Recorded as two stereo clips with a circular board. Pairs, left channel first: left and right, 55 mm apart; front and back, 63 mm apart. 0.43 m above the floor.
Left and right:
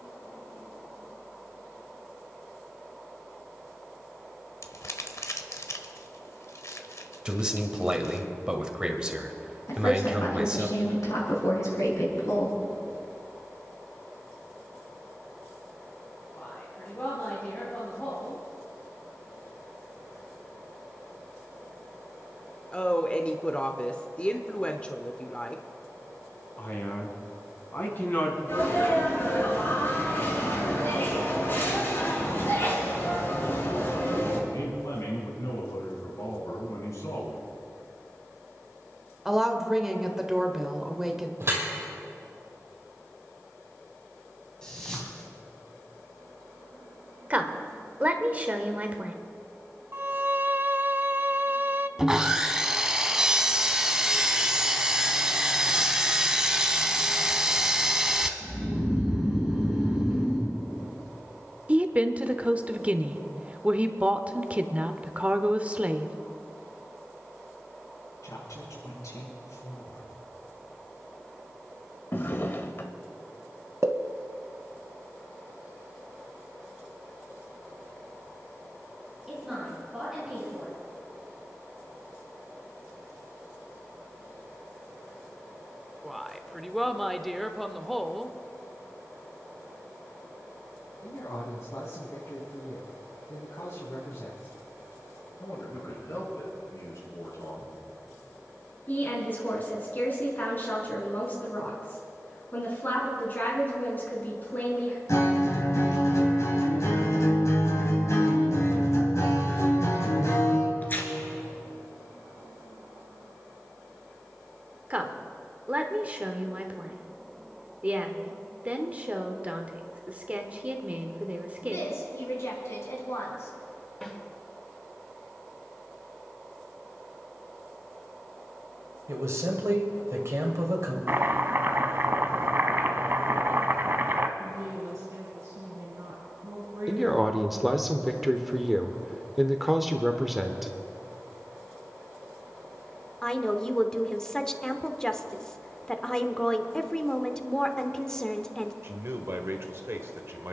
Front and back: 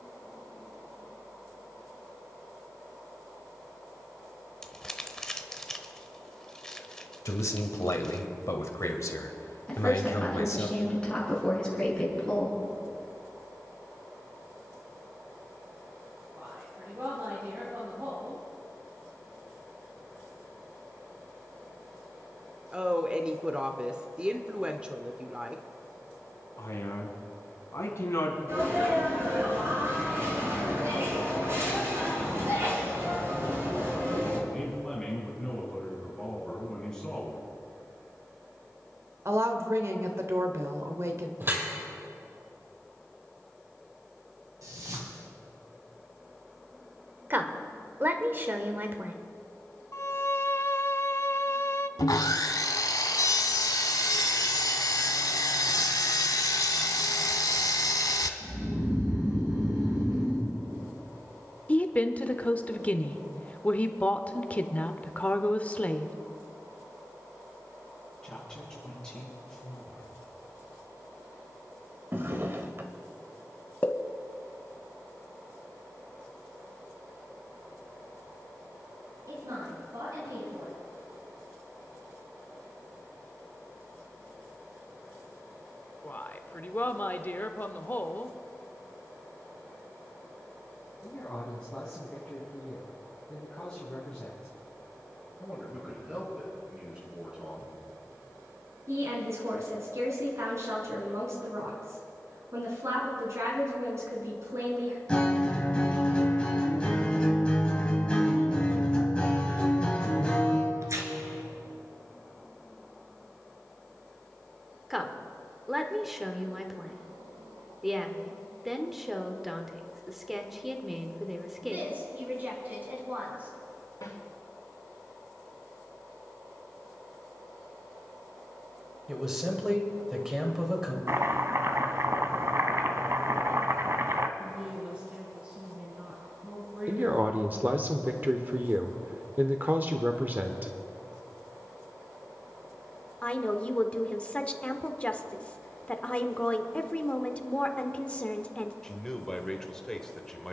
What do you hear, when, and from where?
4.6 s crumpling: 80° left, 1.0 m
7.2 s a man speaking: 20° right, 1.9 m
9.7 s a woman speaking: 75° left, 6 m
16.3 s a woman speaking: 145° left, 2.5 m
22.7 s a woman speaking: 130° left, 0.8 m
26.6 s a man speaking: 40° left, 3 m
28.5 s a sneeze: 135° left, 6 m
34.5 s a man speaking: 80° left, 4 m
39.2 s a woman speaking: 170° right, 1.3 m
41.4 s dripping: 130° right, 5.5 m
44.6 s a whoosh: 165° left, 3.5 m
47.3 s a woman speaking: 140° right, 1.3 m
49.9 s a violin: 40° right, 0.5 m
52.0 s sawing: 10° right, 0.9 m
58.4 s snoring: 165° right, 4.5 m
61.7 s a woman speaking: 45° right, 0.9 m
68.1 s a woman speaking: 80° left, 6 m
72.1 s a drawer: 135° left, 1.0 m
73.8 s a pop: 60° right, 0.8 m
79.3 s a woman speaking: 170° right, 6 m
86.0 s a woman speaking: straight ahead, 0.8 m
91.0 s a man speaking: 80° left, 3 m
95.4 s a man speaking: 105° left, 6.5 m
98.9 s a woman speaking: 145° left, 4.5 m
105.1 s a guitar: 70° left, 3 m
110.8 s tearing paper: 145° left, 1.7 m
114.9 s a woman speaking: 95° right, 1.3 m
121.6 s a woman speaking: 120° left, 4.5 m
124.0 s a snare drum: 15° left, 5 m
129.1 s a man speaking: 100° right, 2 m
131.1 s chopping: 135° right, 1.0 m
134.4 s a woman speaking: 110° right, 4 m
136.9 s a man speaking: 175° right, 0.8 m
143.2 s a woman speaking: 30° left, 1.0 m
148.8 s a man speaking: 75° right, 1.3 m